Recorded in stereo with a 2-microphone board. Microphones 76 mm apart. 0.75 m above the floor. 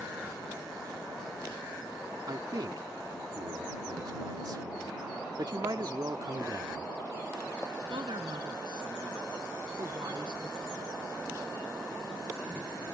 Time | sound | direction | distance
2.3 | a man speaking | 55° right (ahead or behind) | ?
7.9 | a woman speaking | 70° right (ahead or behind) | ?